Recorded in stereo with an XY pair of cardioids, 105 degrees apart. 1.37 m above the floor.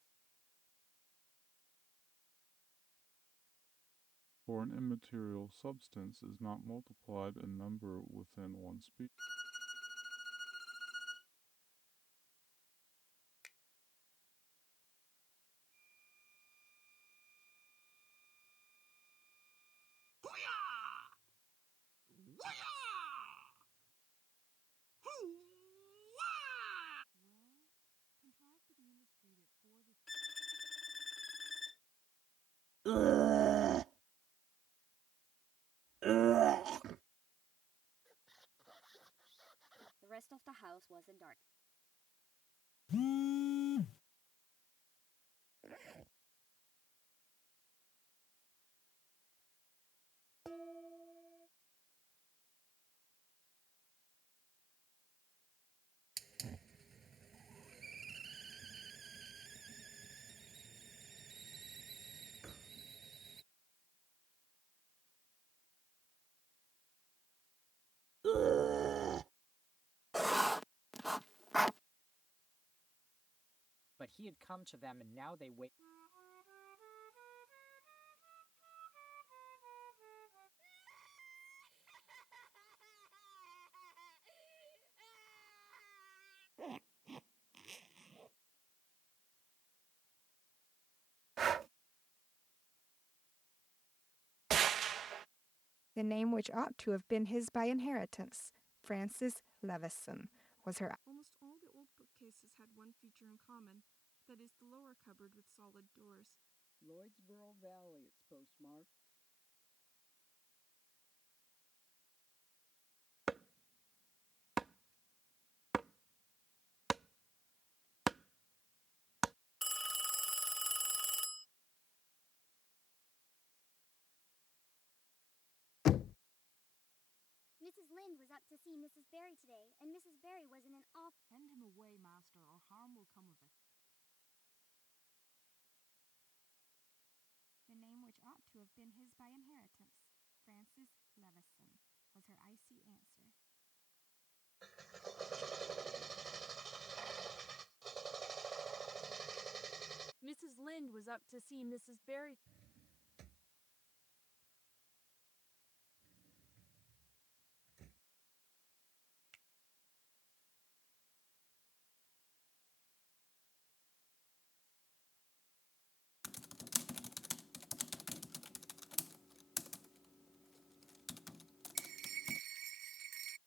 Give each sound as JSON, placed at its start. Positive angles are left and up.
{"t": 4.5, "sound": "a man speaking", "azimuth_deg": -45}
{"t": 9.2, "sound": "a violin", "azimuth_deg": 5}
{"t": 13.4, "sound": "a finger snap", "azimuth_deg": 20}
{"t": 15.7, "sound": "a violin", "azimuth_deg": -55}
{"t": 20.2, "sound": "a shout", "azimuth_deg": -50}
{"t": 27.1, "sound": "a woman speaking", "azimuth_deg": -65}
{"t": 30.1, "sound": "a violin", "azimuth_deg": 25}
{"t": 32.9, "sound": "a scream", "azimuth_deg": -65}
{"t": 38.0, "sound": "a squeak", "azimuth_deg": -10}
{"t": 40.0, "sound": "a woman speaking", "azimuth_deg": -40}
{"t": 42.9, "sound": "a phone buzzing", "azimuth_deg": 60}
{"t": 45.6, "sound": "a zipper", "azimuth_deg": -40}
{"t": 50.5, "sound": "dishes clattering", "azimuth_deg": -15}
{"t": 56.2, "sound": "a hiss", "azimuth_deg": -40}
{"t": 62.4, "sound": "a thud", "azimuth_deg": -30}
{"t": 68.2, "sound": "a scream", "azimuth_deg": -55}
{"t": 70.1, "sound": "writing", "azimuth_deg": -5}
{"t": 74.0, "sound": "a man speaking", "azimuth_deg": -5}
{"t": 75.8, "sound": "a flute", "azimuth_deg": -70}
{"t": 80.6, "sound": "crying", "azimuth_deg": -45}
{"t": 86.6, "sound": "a zipper", "azimuth_deg": -30}
{"t": 91.4, "sound": "breathing", "azimuth_deg": -55}
{"t": 94.5, "sound": "a gunshot", "azimuth_deg": -60}
{"t": 96.0, "sound": "a woman speaking", "azimuth_deg": 0}
{"t": 101.1, "sound": "a woman speaking", "azimuth_deg": -40}
{"t": 106.8, "sound": "a woman speaking", "azimuth_deg": 10}
{"t": 113.3, "sound": "chopping", "azimuth_deg": -30}
{"t": 119.6, "sound": "a phone ringing", "azimuth_deg": 0}
{"t": 125.8, "sound": "knocking", "azimuth_deg": 65}
{"t": 127.6, "sound": "a woman speaking", "azimuth_deg": 15}
{"t": 131.3, "sound": "a woman speaking", "azimuth_deg": -50}
{"t": 137.7, "sound": "a woman speaking", "azimuth_deg": -50}
{"t": 144.6, "sound": "a drill", "azimuth_deg": -35}
{"t": 150.2, "sound": "a woman speaking", "azimuth_deg": 0}
{"t": 152.5, "sound": "a drawer", "azimuth_deg": -70}
{"t": 159.3, "sound": "a finger snap", "azimuth_deg": -55}
{"t": 166.2, "sound": "typing on a keyboard", "azimuth_deg": 20}
{"t": 171.8, "sound": "a bell", "azimuth_deg": -70}